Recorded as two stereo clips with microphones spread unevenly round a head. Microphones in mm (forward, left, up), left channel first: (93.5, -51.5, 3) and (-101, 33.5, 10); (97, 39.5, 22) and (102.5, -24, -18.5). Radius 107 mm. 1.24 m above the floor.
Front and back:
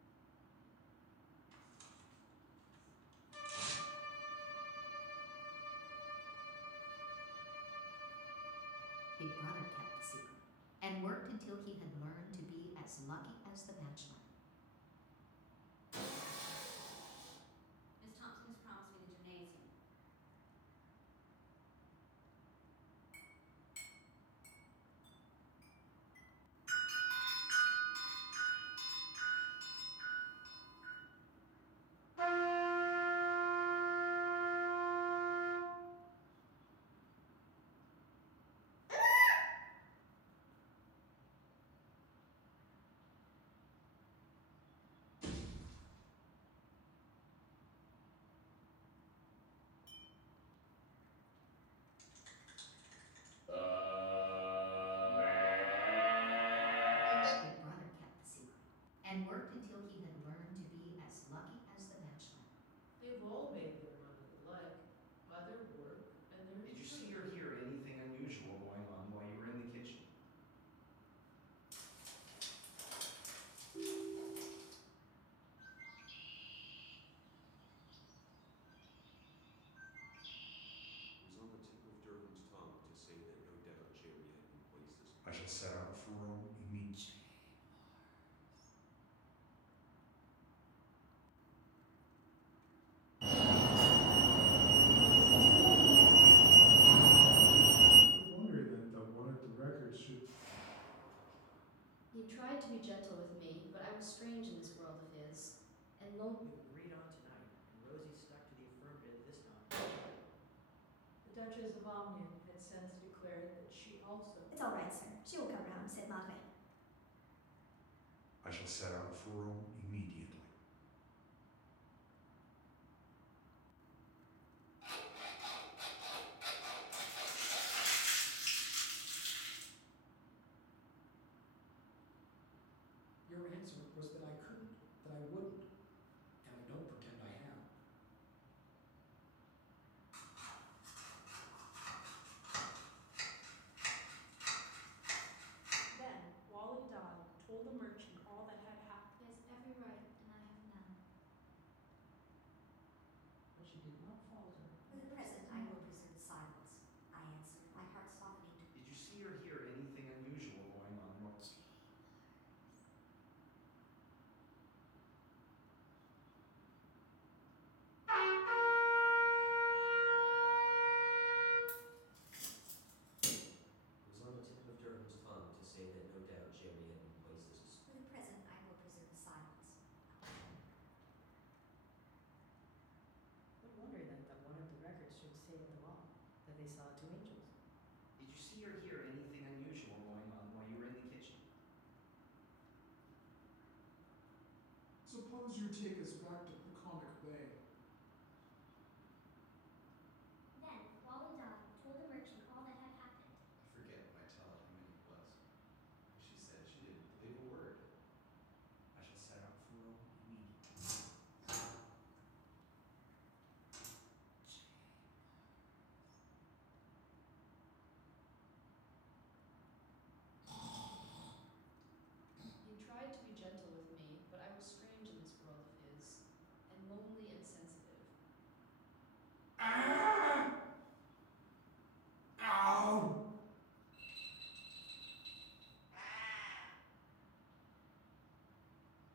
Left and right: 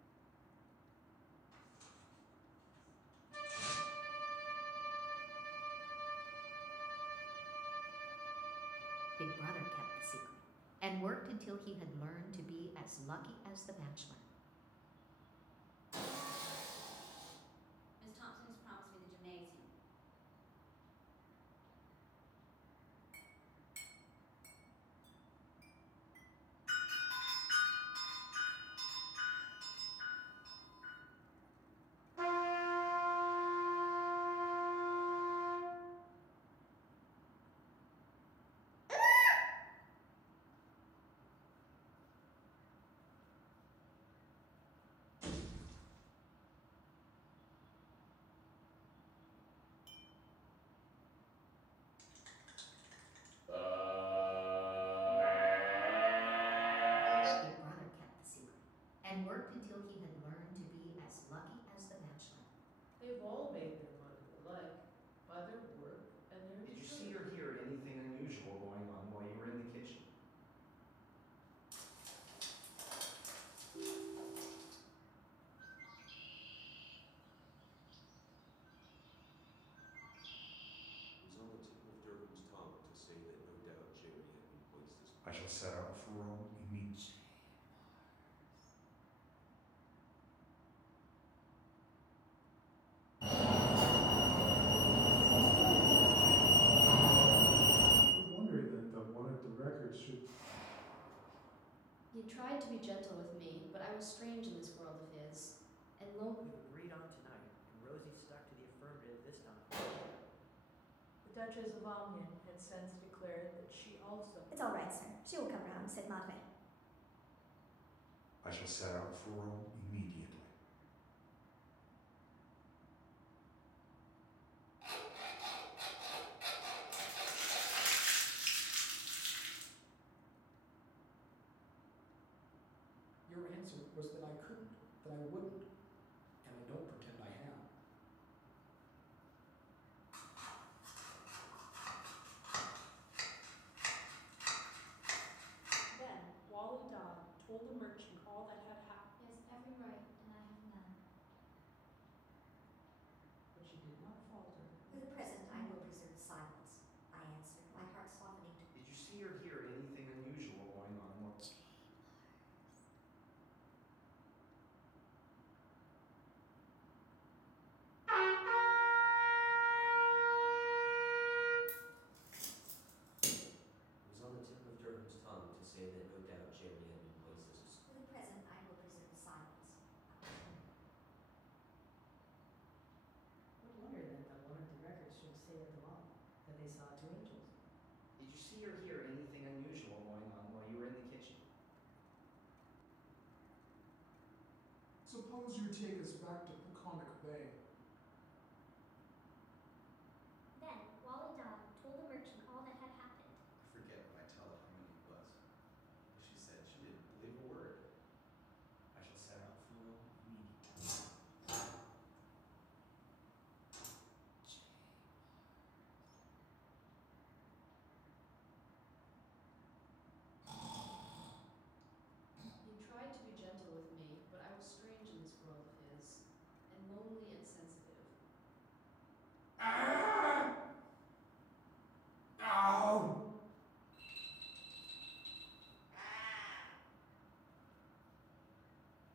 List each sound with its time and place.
1.5 s tearing paper: 155° left, 0.8 m
3.3 s a violin: 20° left, 1.1 m
9.2 s a woman speaking: 15° right, 0.5 m
15.9 s sawing: 25° right, 1.7 m
18.0 s a woman speaking: 15° right, 1.3 m
23.1 s a clink: 25° right, 1.2 m
26.7 s a doorbell: 130° right, 1.2 m
32.2 s a trumpet: 25° right, 1.0 m
38.9 s a baby crying: 15° left, 0.8 m
45.2 s a pop: 10° right, 1.2 m
49.9 s a clink: 20° left, 0.8 m
52.0 s a finger snap: 25° right, 1.4 m
53.5 s a scream: 90° right, 1.0 m
57.4 s a woman speaking: 35° left, 1.1 m
63.0 s a woman speaking: 35° right, 1.4 m
66.6 s a man speaking: 65° right, 1.2 m
71.7 s frying: 75° right, 1.3 m
73.7 s a ringtone: 85° right, 0.7 m
75.6 s a bird: 90° right, 0.6 m
81.2 s a man speaking: 65° left, 0.6 m
85.2 s a man speaking: 60° right, 0.6 m
86.9 s whispering: 170° left, 0.6 m
93.2 s a fire alarm: 65° left, 1.2 m
98.1 s a man speaking: 50° right, 0.7 m
100.2 s a whoosh: 80° right, 1.1 m
102.1 s a woman speaking: 30° right, 0.8 m
106.4 s a man speaking: 10° left, 0.5 m
109.7 s a gunshot: straight behind, 0.5 m
111.2 s a woman speaking: 25° left, 0.7 m
114.5 s a woman speaking: 35° right, 0.7 m
118.4 s a man speaking: 65° left, 0.6 m
124.8 s an alarm clock: straight ahead, 1.3 m
126.9 s crumpling: 20° left, 0.8 m
133.3 s a man speaking: 60° right, 0.7 m
140.1 s scissors: 15° left, 1.2 m
145.9 s a woman speaking: 75° left, 0.5 m
149.2 s a woman speaking: 65° left, 0.8 m
153.6 s a woman speaking: 20° right, 1.1 m
154.9 s a woman speaking: 60° right, 0.9 m
158.7 s a man speaking: 45° right, 1.0 m
161.4 s whispering: 20° left, 0.7 m
168.1 s a trumpet: 20° right, 1.3 m
171.7 s scissors: 20° right, 1.3 m
174.0 s a man speaking: 40° right, 1.4 m
177.9 s a woman speaking: 100° left, 0.6 m
180.2 s an explosion: 95° right, 0.9 m
183.6 s a man speaking: 105° right, 0.6 m
188.2 s a man speaking: 65° right, 1.0 m
195.1 s a woman speaking: 50° left, 1.3 m
200.6 s a woman speaking: straight ahead, 1.0 m
203.6 s a man speaking: 50° left, 1.1 m
208.9 s a man speaking: 30° right, 1.4 m
210.6 s a cupboard door: 85° left, 0.6 m
214.4 s whispering: 75° left, 0.5 m
220.4 s snoring: straight ahead, 0.8 m
222.6 s a woman speaking: 110° right, 0.9 m
229.6 s a shout: 130° left, 0.7 m
233.9 s a rattle: 35° right, 1.4 m
235.9 s a cat meowing: 60° right, 1.1 m